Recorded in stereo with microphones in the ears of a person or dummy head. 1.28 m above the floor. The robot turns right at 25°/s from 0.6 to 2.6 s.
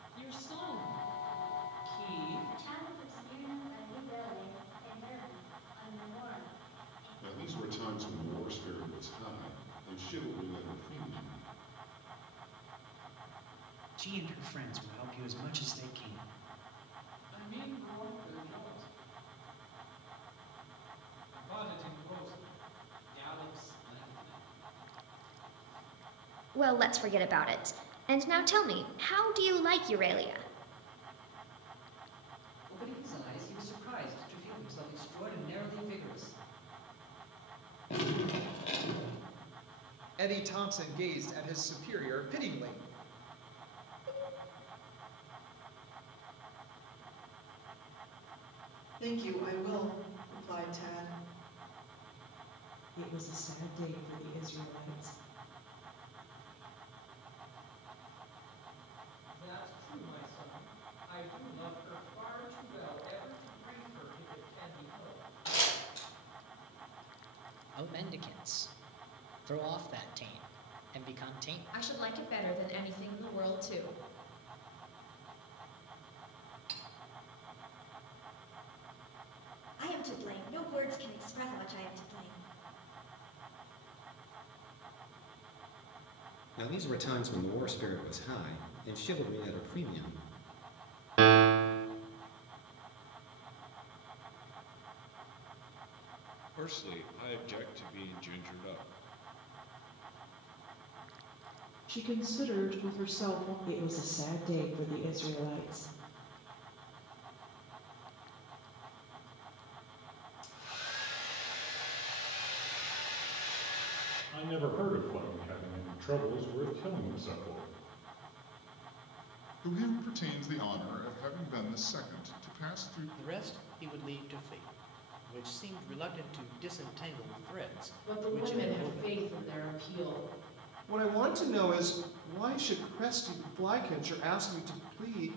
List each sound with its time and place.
0.1 s a woman speaking: 30° left, 1.9 m; by 2.5 s 80° left, 1.9 m
2.5 s a woman speaking: 35° left (ahead or behind), 4 m
7.2 s a man speaking: 35° left (ahead or behind), 2.5 m
14.0 s a man speaking: 50° right (ahead or behind), 1.5 m
17.3 s a woman speaking: 40° left (ahead or behind), 3.5 m
21.3 s a man speaking: 70° left (ahead or behind), 4 m
26.6 s a woman speaking: 50° right (ahead or behind), 0.6 m
32.7 s a man speaking: 80° left, 4 m
37.9 s dripping: 25° left (ahead or behind), 0.9 m
40.2 s a woman speaking: 60° right (ahead or behind), 1.0 m
44.1 s a cowbell: 55° right (ahead or behind), 1.4 m
49.0 s a woman speaking: 40° left (ahead or behind), 3.5 m
53.0 s a woman speaking: 65° left (ahead or behind), 1.0 m
59.3 s a woman speaking: 35° left (ahead or behind), 4 m
65.5 s crumpling: 35° left (ahead or behind), 4 m
67.8 s a man speaking: 50° right (ahead or behind), 0.8 m
71.7 s a woman speaking: 70° left (ahead or behind), 1.1 m
76.7 s cutlery clinking: 35° right (ahead or behind), 1.4 m
79.8 s a woman speaking: 30° left (ahead or behind), 1.5 m
86.6 s a man speaking: 55° left (ahead or behind), 0.7 m
91.2 s a piano: 65° right (ahead or behind), 0.5 m
96.6 s a man speaking: 50° left (ahead or behind), 0.8 m
101.9 s a woman speaking: 15° left (ahead or behind), 1.2 m
103.7 s a woman speaking: 25° left (ahead or behind), 0.8 m
110.4 s a hair dryer: 85° left, 1.9 m
114.3 s a man speaking: centre (ahead or behind), 1.6 m
119.6 s a man speaking: 65° left (ahead or behind), 0.8 m
123.2 s a man speaking: centre (ahead or behind), 0.8 m
128.1 s a woman speaking: 75° left (ahead or behind), 4 m
130.9 s a man speaking: 75° right (ahead or behind), 0.8 m